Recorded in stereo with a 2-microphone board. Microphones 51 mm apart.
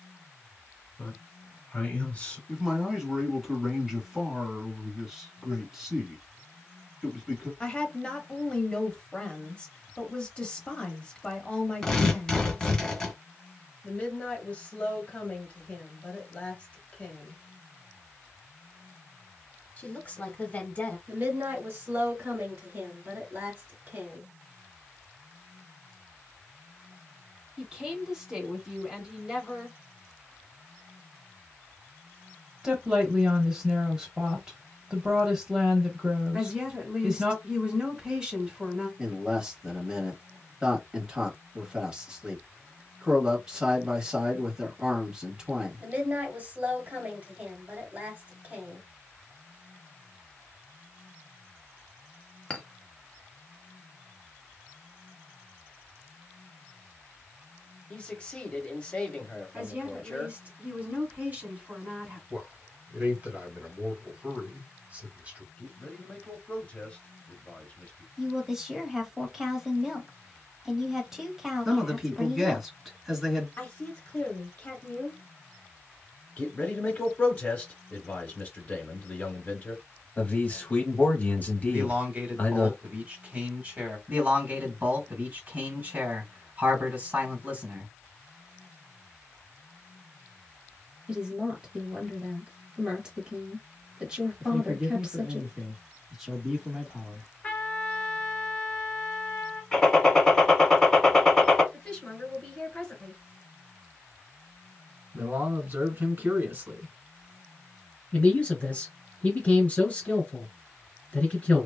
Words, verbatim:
But I am, if my eyes were able to range afar over this great sea, it was because I had not only no friends, but was despised by all my companions. The midnight was slow coming to him, but at last it came. She looks like the vendetta. The midnight was slow coming to him, but at last it came. He came to stay with you, and he never... Step lightly on this narrow spot. The broadest land that grows. As yet, at least, not... he was no patient for enough. In less than a minute, Dot and Tot were fast asleep, curled up side by side with their arms entwined. The midnight was slow coming to him, but at last it came. He succeeded in saving her from As yet, torture. At least, he was no patient for an ad hoc. Well, it ain't that I'm in a mortal hurry, said Mister Get ready to make your protest, advised Mister You will this year have four cows and milk, and you have two cows. None of the people gasped, as they had... I see it clearly, can't you? Get ready to make your protest, advised Mister Damon to the young inventor. Of these Swedenborgians, indeed. The elongated I bulk know. of each cane chair. The elongated bulk of each cane chair harbored a silent listener. It is not to be wondered at, remarked the king, that your father kept such a... anything, it shall be for my power. The fishmonger will be here presently. Milon observed him curiously. In the use of this, he became so skillful that he could kill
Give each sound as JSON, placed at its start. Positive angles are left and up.
{"t": 1.0, "sound": "a man speaking", "side_deg": 30, "distance_m": 1.5}
{"t": 2.5, "sound": "a man speaking", "side_deg": -10, "distance_m": 1.5}
{"t": 7.6, "sound": "a woman speaking", "side_deg": 20, "distance_m": 0.9}
{"t": 11.8, "sound": "tearing paper", "side_deg": 10, "distance_m": 1.4}
{"t": 13.8, "sound": "a woman speaking", "side_deg": 30, "distance_m": 1.1}
{"t": 19.8, "sound": "a woman speaking", "side_deg": 25, "distance_m": 1.4}
{"t": 21.1, "sound": "a woman speaking", "side_deg": -40, "distance_m": 1.4}
{"t": 27.6, "sound": "a woman speaking", "side_deg": -15, "distance_m": 1.3}
{"t": 32.6, "sound": "a woman speaking", "side_deg": -15, "distance_m": 0.9}
{"t": 36.3, "sound": "a woman speaking", "side_deg": -20, "distance_m": 1.7}
{"t": 39.0, "sound": "a man speaking", "side_deg": -20, "distance_m": 1.0}
{"t": 45.8, "sound": "a woman speaking", "side_deg": -35, "distance_m": 1.9}
{"t": 52.5, "sound": "a clink", "side_deg": 20, "distance_m": 0.8}
{"t": 57.9, "sound": "a man speaking", "side_deg": 20, "distance_m": 1.1}
{"t": 59.5, "sound": "a woman speaking", "side_deg": -35, "distance_m": 1.9}
{"t": 62.3, "sound": "a man speaking", "side_deg": -30, "distance_m": 1.7}
{"t": 65.6, "sound": "a man speaking", "side_deg": 25, "distance_m": 1.4}
{"t": 68.2, "sound": "a woman speaking", "side_deg": -10, "distance_m": 1.0}
{"t": 71.7, "sound": "a man speaking", "side_deg": -5, "distance_m": 1.4}
{"t": 73.6, "sound": "a woman speaking", "side_deg": 30, "distance_m": 1.0}
{"t": 76.4, "sound": "a man speaking", "side_deg": 25, "distance_m": 1.1}
{"t": 80.2, "sound": "a man speaking", "side_deg": 35, "distance_m": 1.1}
{"t": 81.7, "sound": "a man speaking", "side_deg": -30, "distance_m": 1.4}
{"t": 84.1, "sound": "a man speaking", "side_deg": -35, "distance_m": 1.9}
{"t": 91.1, "sound": "a woman speaking", "side_deg": -20, "distance_m": 1.3}
{"t": 94.4, "sound": "a man speaking", "side_deg": -10, "distance_m": 1.5}
{"t": 97.4, "sound": "a trumpet", "side_deg": 30, "distance_m": 1.6}
{"t": 99.7, "sound": "a gunshot", "side_deg": 10, "distance_m": 1.0}
{"t": 101.7, "sound": "a woman speaking", "side_deg": 15, "distance_m": 1.7}
{"t": 105.1, "sound": "a man speaking", "side_deg": -50, "distance_m": 1.6}
{"t": 108.1, "sound": "a man speaking", "side_deg": 30, "distance_m": 1.8}